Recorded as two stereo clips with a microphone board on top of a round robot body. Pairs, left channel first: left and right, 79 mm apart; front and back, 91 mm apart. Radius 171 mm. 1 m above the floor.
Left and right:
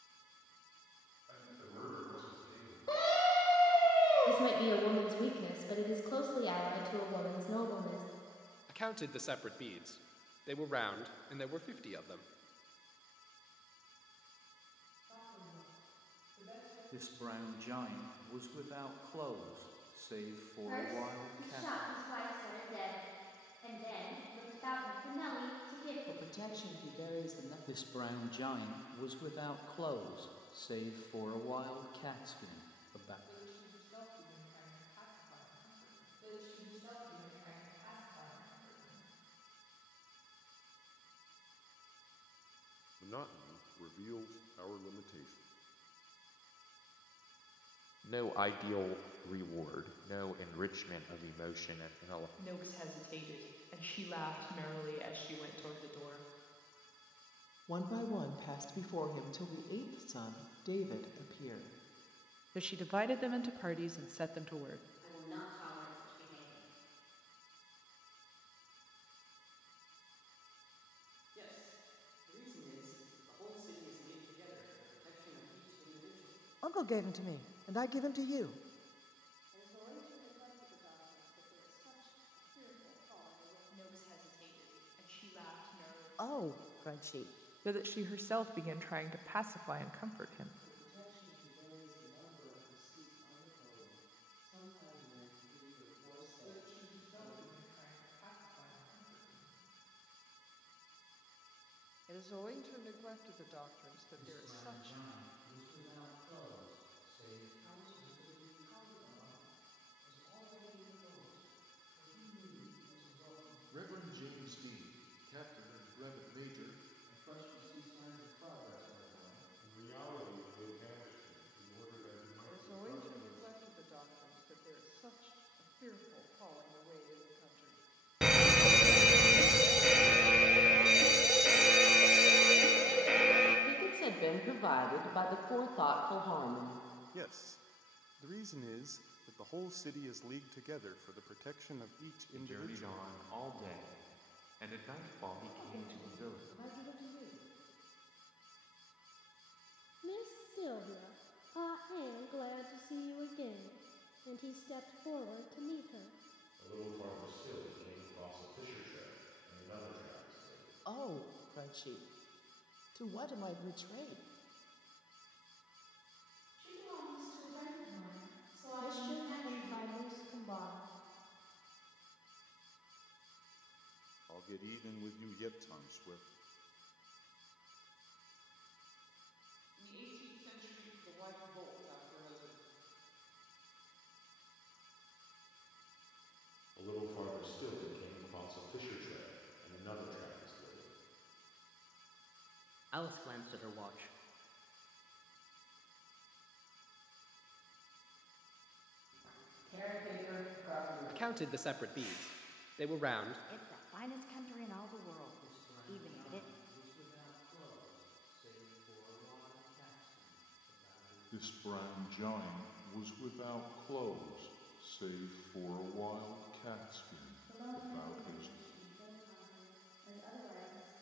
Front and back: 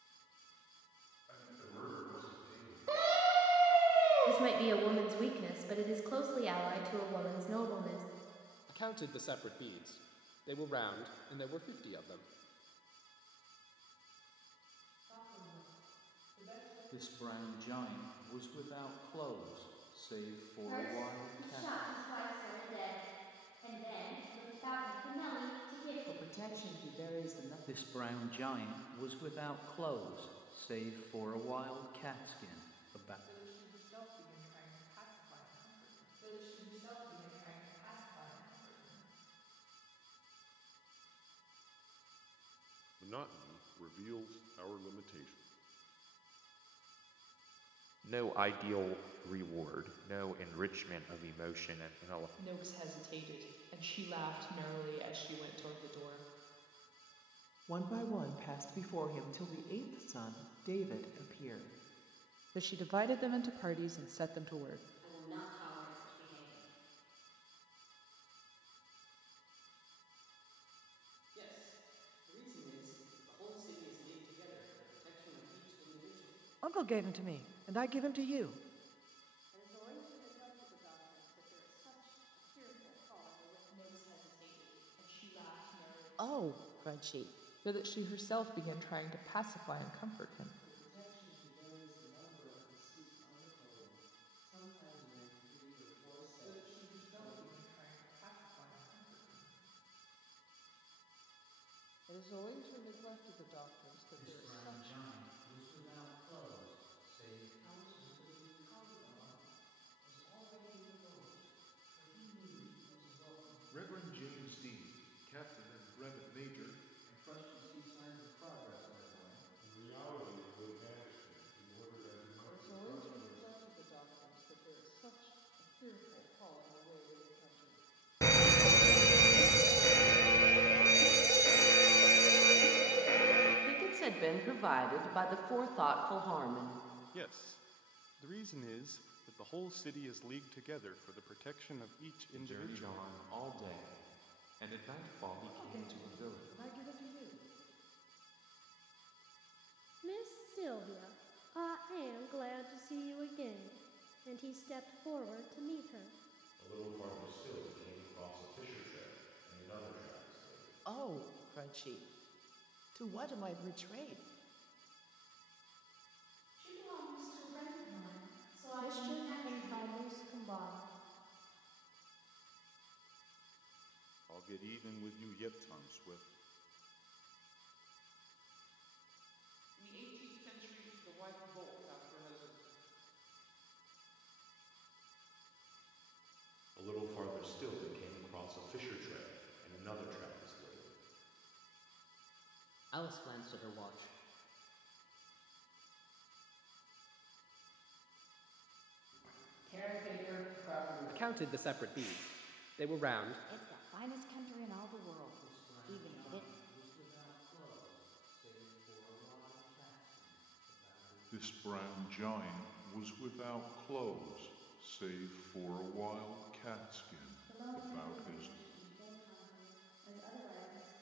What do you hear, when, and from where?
1.3 s a man speaking: 65° right, 7.5 m
2.9 s a scream: 130° left, 5.5 m
4.3 s a woman speaking: 100° left, 2 m
8.7 s a man speaking: 10° left, 0.8 m
15.1 s a woman speaking: 140° right, 7 m
16.9 s a man speaking: 35° right, 1.4 m
20.7 s a woman speaking: 30° left, 3 m
26.1 s a woman speaking: 60° left, 1.7 m
27.7 s a man speaking: 70° left, 1.1 m
33.3 s a woman speaking: 115° left, 3 m
36.2 s a woman speaking: 125° right, 7.5 m
43.0 s a man speaking: 105° left, 0.8 m
48.0 s a man speaking: 120° left, 0.7 m
52.4 s a woman speaking: 160° left, 1.7 m
57.7 s a woman speaking: 60° left, 1.0 m
62.5 s a woman speaking: 165° right, 0.7 m
65.0 s a woman speaking: straight behind, 3.5 m
71.3 s a man speaking: 150° right, 4 m
76.6 s a man speaking: 110° left, 0.5 m
79.5 s a woman speaking: 110° right, 2.5 m
83.7 s a woman speaking: 15° left, 2.5 m
86.2 s a woman speaking: 145° left, 0.5 m
87.7 s a woman speaking: 30° right, 0.7 m
90.6 s a woman speaking: 60° right, 5 m
96.4 s a woman speaking: 140° left, 3 m
102.1 s a woman speaking: 5° left, 1.1 m
104.2 s a man speaking: 100° right, 6.5 m
107.6 s a woman speaking: 60° right, 7 m
113.7 s a man speaking: 70° right, 2 m
117.1 s a man speaking: 105° right, 3.5 m
119.6 s a man speaking: 35° left, 5 m
122.5 s a woman speaking: 15° right, 2.0 m
128.2 s a fire alarm: 10° right, 1.5 m
133.7 s a woman speaking: 90° left, 1.3 m
137.1 s a man speaking: 70° right, 0.6 m
142.3 s a man speaking: 155° right, 1.6 m
145.4 s a man speaking: 85° left, 2.0 m
150.0 s a woman speaking: 95° left, 0.5 m
156.6 s a man speaking: 75° right, 6 m
160.8 s a woman speaking: 80° left, 0.9 m
166.6 s a woman speaking: 110° right, 8 m
168.8 s a woman speaking: 130° left, 1.7 m
174.3 s a man speaking: 55° left, 0.8 m
179.8 s a woman speaking: 115° right, 3 m
186.8 s a man speaking: 95° left, 2.5 m
192.9 s a man speaking: 25° right, 1.0 m
199.1 s tearing paper: 95° right, 5.5 m
201.1 s a man speaking: 155° right, 0.8 m
203.5 s a woman speaking: 160° left, 1.0 m
205.4 s a man speaking: 50° left, 3 m
211.3 s a man speaking: 80° left, 1.2 m
217.5 s a woman speaking: 135° right, 2.5 m